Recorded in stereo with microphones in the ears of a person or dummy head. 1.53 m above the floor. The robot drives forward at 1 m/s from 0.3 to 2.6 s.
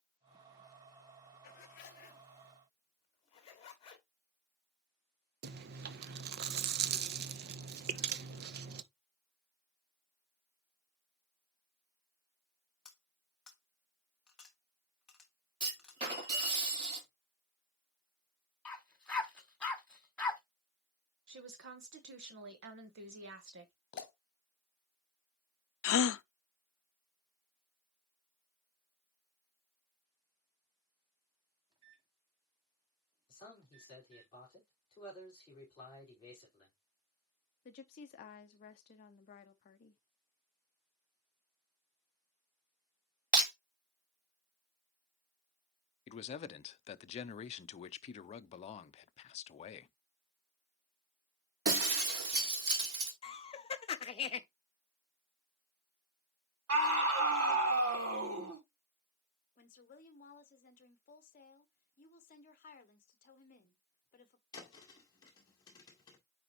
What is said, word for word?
She was constitutionally unenthusiastic. Some he said he had bought it, to others he replied evasively. The gypsy's eyes rested on the bridal party. It was evident that the generation to which Peter Rugg belonged had passed away. Oh! When Sir William Wallace is entering full sail, you will send your hirelings to tow him in. But if a...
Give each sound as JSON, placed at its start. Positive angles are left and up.
{"t": 1.4, "sound": "a zipper", "side_deg": 45, "distance_m": 1.2}
{"t": 5.4, "sound": "chewing", "side_deg": -60, "distance_m": 0.7}
{"t": 12.8, "sound": "cutlery clinking", "side_deg": -5, "distance_m": 1.2}
{"t": 15.6, "sound": "a clunk", "side_deg": -30, "distance_m": 3.0}
{"t": 18.6, "sound": "a dog barking", "side_deg": 5, "distance_m": 1.8}
{"t": 21.3, "sound": "a woman speaking", "side_deg": -60, "distance_m": 1.2}
{"t": 23.9, "sound": "a pop", "side_deg": 30, "distance_m": 1.6}
{"t": 25.8, "sound": "a gasp", "side_deg": 80, "distance_m": 0.5}
{"t": 31.7, "sound": "a microwave", "side_deg": -25, "distance_m": 1.6}
{"t": 33.3, "sound": "a man speaking", "side_deg": 20, "distance_m": 4.5}
{"t": 37.6, "sound": "a woman speaking", "side_deg": 40, "distance_m": 0.7}
{"t": 43.3, "sound": "breaking glass", "side_deg": -40, "distance_m": 1.6}
{"t": 46.1, "sound": "a man speaking", "side_deg": 40, "distance_m": 0.5}
{"t": 51.6, "sound": "breaking glass", "side_deg": -60, "distance_m": 1.9}
{"t": 53.2, "sound": "laughter", "side_deg": 30, "distance_m": 0.7}
{"t": 56.7, "sound": "a scream", "side_deg": -85, "distance_m": 2.0}
{"t": 59.6, "sound": "a woman speaking", "side_deg": 45, "distance_m": 1.1}
{"t": 64.5, "sound": "a thud", "side_deg": 20, "distance_m": 1.7}